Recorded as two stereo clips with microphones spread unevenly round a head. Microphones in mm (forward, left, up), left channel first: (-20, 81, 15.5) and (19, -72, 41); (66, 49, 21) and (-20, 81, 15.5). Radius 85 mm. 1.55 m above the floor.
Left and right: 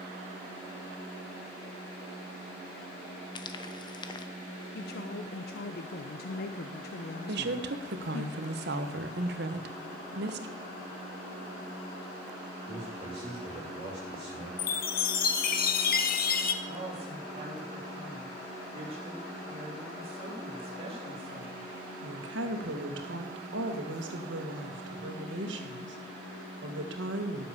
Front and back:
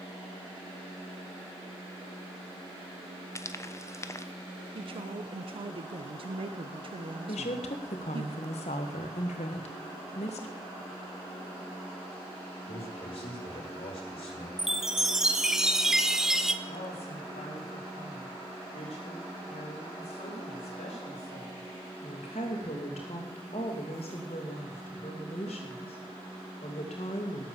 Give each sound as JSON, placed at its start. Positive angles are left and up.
{"t": 3.4, "sound": "frying", "azimuth_deg": 40, "distance_m": 1.0}
{"t": 4.8, "sound": "a woman speaking", "azimuth_deg": 135, "distance_m": 0.9}
{"t": 7.3, "sound": "a woman speaking", "azimuth_deg": -50, "distance_m": 1.4}
{"t": 12.7, "sound": "a man speaking", "azimuth_deg": -15, "distance_m": 5.0}
{"t": 14.6, "sound": "a chime", "azimuth_deg": 75, "distance_m": 1.3}
{"t": 16.6, "sound": "a woman speaking", "azimuth_deg": -20, "distance_m": 4.5}
{"t": 22.0, "sound": "a woman speaking", "azimuth_deg": -65, "distance_m": 2.5}